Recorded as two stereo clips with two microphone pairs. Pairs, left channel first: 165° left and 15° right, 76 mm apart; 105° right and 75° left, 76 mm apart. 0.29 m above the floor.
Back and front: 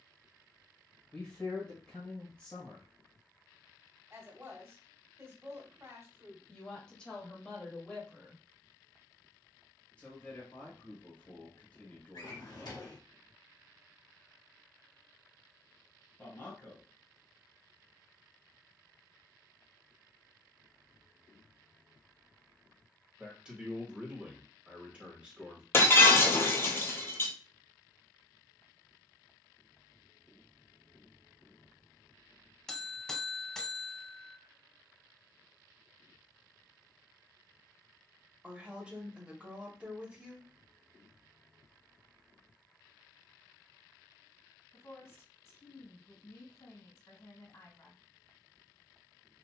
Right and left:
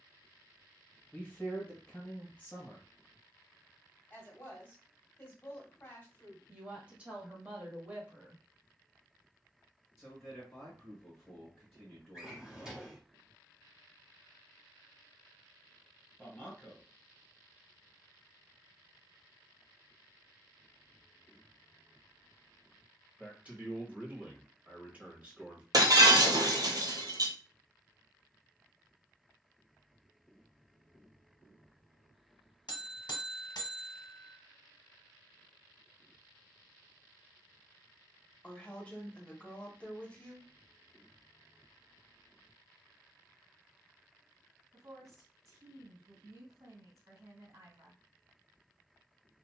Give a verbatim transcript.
We feared the coming summer. As it was, his bullet crashed through. You ought to tell her mother to whip her. So that if I prove a fool, continued Gordon. Bamako. Back to the old riddling, I returned scornfully. Are Haljan and the girl up there with you? The forest teemed with new planes for him and Iva.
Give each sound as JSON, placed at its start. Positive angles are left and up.
{"t": 1.1, "sound": "a man speaking", "azimuth_deg": -135, "distance_m": 1.4}
{"t": 4.1, "sound": "a woman speaking", "azimuth_deg": -55, "distance_m": 1.3}
{"t": 6.5, "sound": "a woman speaking", "azimuth_deg": 105, "distance_m": 1.2}
{"t": 10.0, "sound": "a man speaking", "azimuth_deg": -170, "distance_m": 1.4}
{"t": 12.1, "sound": "a drawer", "azimuth_deg": 155, "distance_m": 1.3}
{"t": 16.2, "sound": "a man speaking", "azimuth_deg": -165, "distance_m": 1.7}
{"t": 23.2, "sound": "a man speaking", "azimuth_deg": 35, "distance_m": 1.1}
{"t": 25.7, "sound": "breaking glass", "azimuth_deg": 105, "distance_m": 0.8}
{"t": 32.7, "sound": "a buzzer", "azimuth_deg": -110, "distance_m": 0.7}
{"t": 38.4, "sound": "a woman speaking", "azimuth_deg": -60, "distance_m": 0.9}
{"t": 44.7, "sound": "a woman speaking", "azimuth_deg": 120, "distance_m": 1.9}